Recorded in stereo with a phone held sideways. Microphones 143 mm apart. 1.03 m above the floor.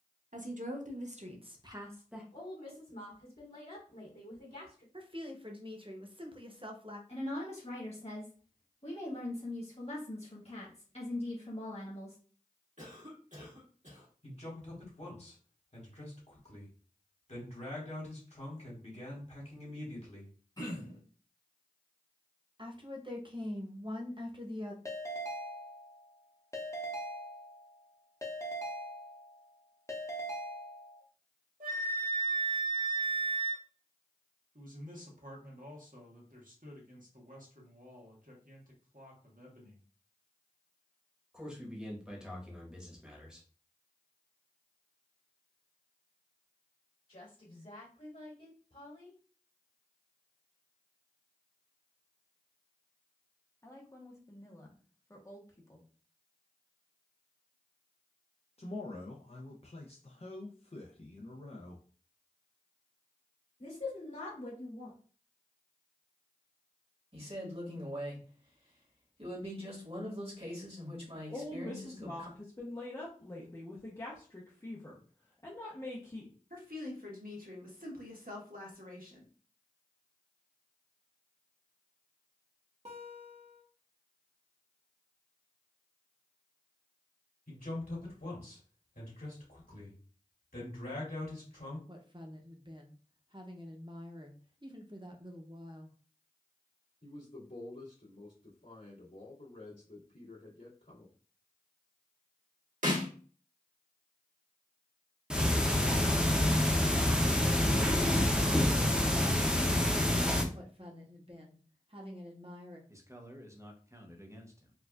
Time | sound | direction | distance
0.3 | a woman speaking | 60° right (ahead or behind) | 0.9 m
2.3 | a woman speaking | 80° left | 2 m
4.9 | a woman speaking | 35° right (ahead or behind) | 0.7 m
7.1 | a woman speaking | 45° left (ahead or behind) | 1.2 m
12.8 | a cough | 60° right (ahead or behind) | 1.6 m
14.2 | a man speaking | 50° left (ahead or behind) | 1.6 m
20.6 | throat clearing | 30° left (ahead or behind) | 1.3 m
22.6 | a woman speaking | 35° right (ahead or behind) | 0.8 m
24.9 | a ringtone | 20° left (ahead or behind) | 0.6 m
31.6 | a flute | 75° right (ahead or behind) | 1.2 m
34.5 | a man speaking | 70° right (ahead or behind) | 1.1 m
41.3 | a man speaking | 5° right (ahead or behind) | 1.1 m
47.1 | a woman speaking | 75° left (ahead or behind) | 2.5 m
53.6 | a woman speaking | 20° left (ahead or behind) | 0.9 m
58.6 | a man speaking | 45° left (ahead or behind) | 0.5 m
63.6 | a woman speaking | 60° left (ahead or behind) | 2.5 m
67.1 | a man speaking | 40° right (ahead or behind) | 1.6 m
71.3 | a woman speaking | 25° left (ahead or behind) | 0.8 m
76.5 | a woman speaking | 75° right (ahead or behind) | 1.2 m
82.8 | a guitar | 50° right (ahead or behind) | 1.2 m
87.5 | a man speaking | 75° left (ahead or behind) | 2.5 m
91.9 | a woman speaking | 30° right (ahead or behind) | 0.5 m
97.0 | a man speaking | 80° left | 2.0 m
102.8 | a snare drum | 60° right (ahead or behind) | 1.1 m
105.3 | ticking | 5° right (ahead or behind) | 0.5 m
110.5 | a woman speaking | 40° right (ahead or behind) | 0.8 m
112.9 | a man speaking | 20° right (ahead or behind) | 0.7 m